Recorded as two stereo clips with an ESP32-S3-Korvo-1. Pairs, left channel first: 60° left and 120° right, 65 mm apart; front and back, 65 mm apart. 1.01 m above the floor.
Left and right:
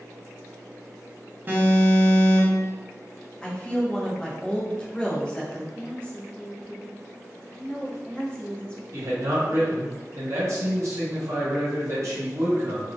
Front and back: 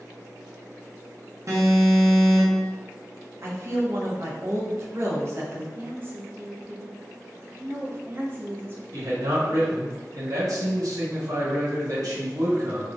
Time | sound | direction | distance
1.5 | an alarm | 170° right | 0.8 m
3.4 | a woman speaking | 135° left | 0.6 m
5.8 | a woman speaking | 130° left | 0.6 m
8.9 | a man speaking | 155° right | 1.0 m